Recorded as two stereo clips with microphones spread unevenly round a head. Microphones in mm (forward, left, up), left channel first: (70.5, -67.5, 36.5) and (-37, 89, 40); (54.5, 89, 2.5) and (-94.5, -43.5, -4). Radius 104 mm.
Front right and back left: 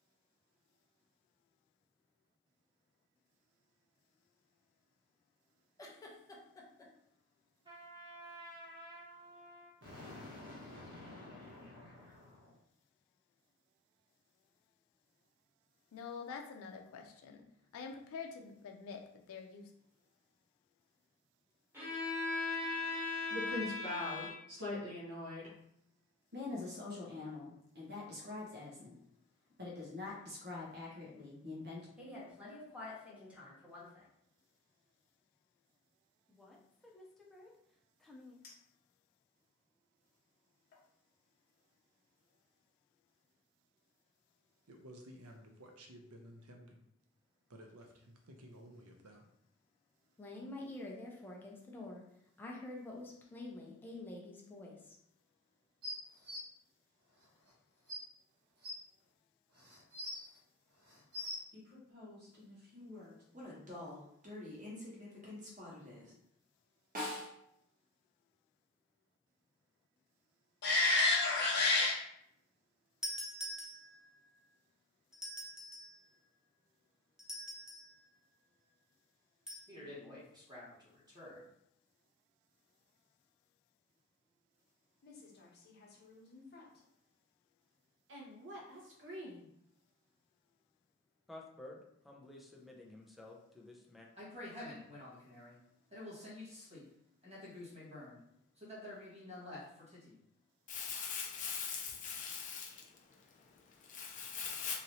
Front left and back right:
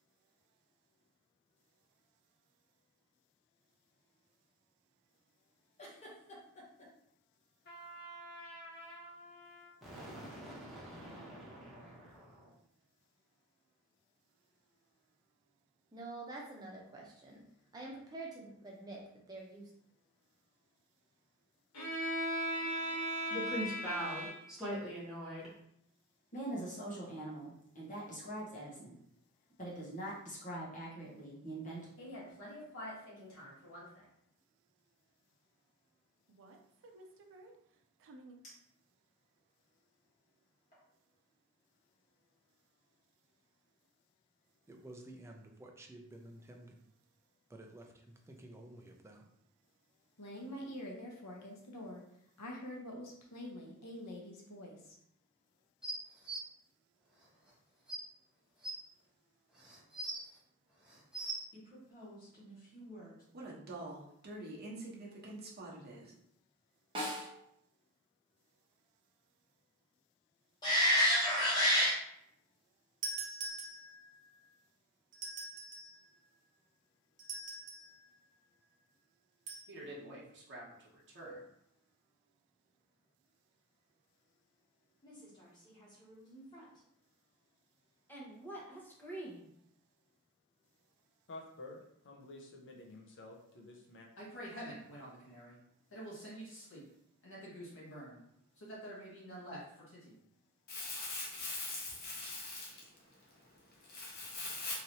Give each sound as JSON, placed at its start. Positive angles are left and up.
{"t": 5.8, "sound": "a giggle", "azimuth_deg": 5, "distance_m": 0.7}
{"t": 7.7, "sound": "a trumpet", "azimuth_deg": 65, "distance_m": 0.9}
{"t": 9.8, "sound": "an explosion", "azimuth_deg": 130, "distance_m": 0.9}
{"t": 15.9, "sound": "a woman speaking", "azimuth_deg": -65, "distance_m": 0.5}
{"t": 21.7, "sound": "a violin", "azimuth_deg": 45, "distance_m": 1.1}
{"t": 23.3, "sound": "a woman speaking", "azimuth_deg": 135, "distance_m": 1.0}
{"t": 26.3, "sound": "a woman speaking", "azimuth_deg": 95, "distance_m": 1.0}
{"t": 32.0, "sound": "a woman speaking", "azimuth_deg": 40, "distance_m": 1.4}
{"t": 36.3, "sound": "a woman speaking", "azimuth_deg": -145, "distance_m": 0.6}
{"t": 38.4, "sound": "a clink", "azimuth_deg": -15, "distance_m": 1.1}
{"t": 44.7, "sound": "a man speaking", "azimuth_deg": 145, "distance_m": 0.5}
{"t": 50.2, "sound": "a woman speaking", "azimuth_deg": 25, "distance_m": 0.8}
{"t": 55.8, "sound": "dishes clattering", "azimuth_deg": 135, "distance_m": 0.9}
{"t": 61.5, "sound": "a woman speaking", "azimuth_deg": 90, "distance_m": 1.3}
{"t": 63.3, "sound": "a woman speaking", "azimuth_deg": 180, "distance_m": 1.0}
{"t": 67.0, "sound": "a snare drum", "azimuth_deg": 160, "distance_m": 1.0}
{"t": 70.6, "sound": "a shout", "azimuth_deg": -30, "distance_m": 1.3}
{"t": 73.0, "sound": "a doorbell", "azimuth_deg": -150, "distance_m": 0.7}
{"t": 79.7, "sound": "a man speaking", "azimuth_deg": -165, "distance_m": 1.1}
{"t": 81.2, "sound": "a cowbell", "azimuth_deg": 100, "distance_m": 1.4}
{"t": 85.0, "sound": "a woman speaking", "azimuth_deg": -30, "distance_m": 1.1}
{"t": 88.1, "sound": "a woman speaking", "azimuth_deg": 125, "distance_m": 1.0}
{"t": 91.3, "sound": "a man speaking", "azimuth_deg": 35, "distance_m": 0.6}
{"t": 94.2, "sound": "a man speaking", "azimuth_deg": 65, "distance_m": 1.6}
{"t": 100.7, "sound": "crumpling", "azimuth_deg": -5, "distance_m": 0.6}